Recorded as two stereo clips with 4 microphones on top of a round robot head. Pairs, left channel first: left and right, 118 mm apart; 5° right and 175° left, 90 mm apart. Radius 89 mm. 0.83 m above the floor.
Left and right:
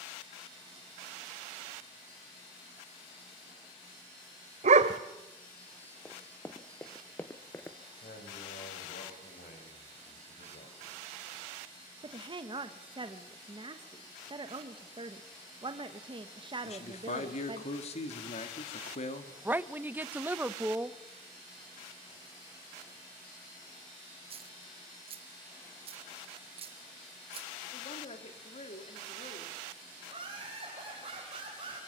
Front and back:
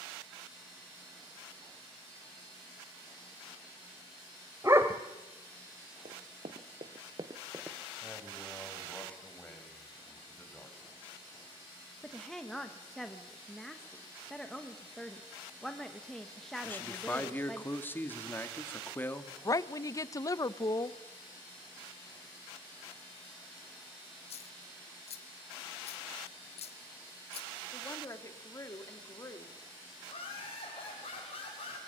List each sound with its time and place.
4.6 s a dog barking: 110° right, 1.0 m
6.0 s running footsteps: 170° left, 1.9 m; by 7.8 s 110° left, 0.8 m
8.0 s a man speaking: 70° left, 5.5 m
12.0 s a woman speaking: 90° right, 1.2 m
16.6 s a man speaking: 65° left, 1.9 m
19.4 s a woman speaking: 25° right, 0.6 m
24.3 s a dropped coin: 35° right, 0.5 m
27.7 s a woman speaking: 50° left, 2 m
30.1 s laughter: 35° right, 5.5 m